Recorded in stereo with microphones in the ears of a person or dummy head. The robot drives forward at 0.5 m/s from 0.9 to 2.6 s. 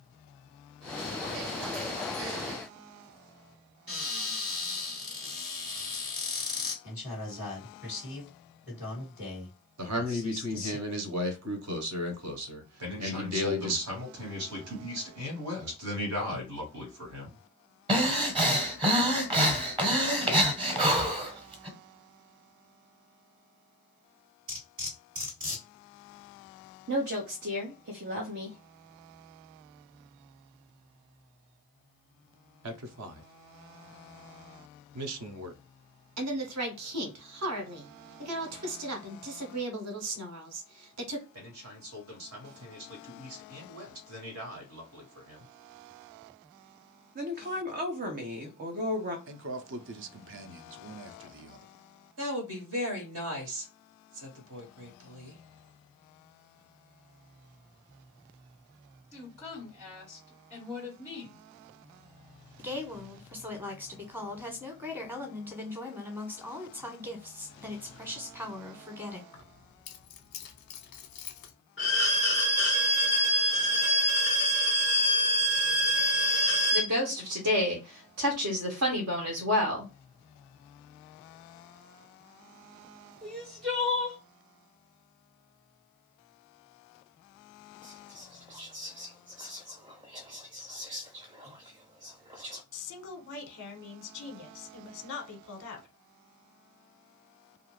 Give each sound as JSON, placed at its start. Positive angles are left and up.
{"t": 3.9, "sound": "a cupboard door", "side_deg": -20, "distance_m": 1.7}
{"t": 6.8, "sound": "a man speaking", "side_deg": -10, "distance_m": 1.9}
{"t": 9.8, "sound": "a man speaking", "side_deg": -85, "distance_m": 0.9}
{"t": 12.8, "sound": "a man speaking", "side_deg": -75, "distance_m": 1.3}
{"t": 17.9, "sound": "breathing", "side_deg": -25, "distance_m": 0.7}
{"t": 24.5, "sound": "cutlery clinking", "side_deg": -40, "distance_m": 1.8}
{"t": 26.9, "sound": "a woman speaking", "side_deg": -50, "distance_m": 0.6}
{"t": 32.6, "sound": "a man speaking", "side_deg": -85, "distance_m": 0.6}
{"t": 36.2, "sound": "a woman speaking", "side_deg": -75, "distance_m": 0.8}
{"t": 41.3, "sound": "a man speaking", "side_deg": -65, "distance_m": 1.3}
{"t": 47.1, "sound": "a woman speaking", "side_deg": -40, "distance_m": 0.7}
{"t": 49.3, "sound": "a man speaking", "side_deg": -55, "distance_m": 0.5}
{"t": 52.2, "sound": "a woman speaking", "side_deg": -65, "distance_m": 1.3}
{"t": 59.1, "sound": "a woman speaking", "side_deg": -15, "distance_m": 1.7}
{"t": 62.6, "sound": "a woman speaking", "side_deg": -15, "distance_m": 0.7}
{"t": 69.3, "sound": "keys jangling", "side_deg": 50, "distance_m": 1.0}
{"t": 71.8, "sound": "a violin", "side_deg": 5, "distance_m": 0.8}
{"t": 76.7, "sound": "a woman speaking", "side_deg": -65, "distance_m": 0.9}
{"t": 83.2, "sound": "crying", "side_deg": -40, "distance_m": 0.8}
{"t": 87.8, "sound": "whispering", "side_deg": -25, "distance_m": 0.5}
{"t": 92.7, "sound": "a woman speaking", "side_deg": 55, "distance_m": 1.1}